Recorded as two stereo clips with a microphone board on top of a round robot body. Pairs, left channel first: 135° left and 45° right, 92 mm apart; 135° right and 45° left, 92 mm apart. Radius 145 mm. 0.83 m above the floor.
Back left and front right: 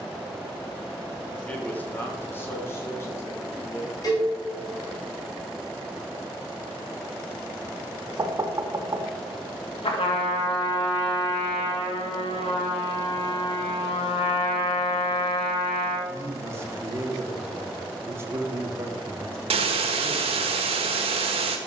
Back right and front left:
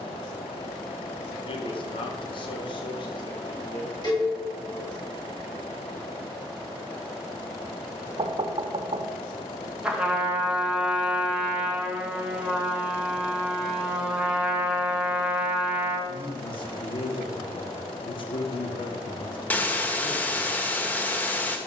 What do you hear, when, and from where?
1.5 s a man speaking: 150° right, 2 m; by 3.9 s 165° right, 4.5 m
4.0 s a cowbell: 175° right, 5.5 m
8.2 s knocking: 10° left, 0.8 m
9.8 s a trumpet: 125° left, 2.5 m
16.1 s a man speaking: 110° right, 1.9 m
19.5 s a hiss: 60° right, 0.9 m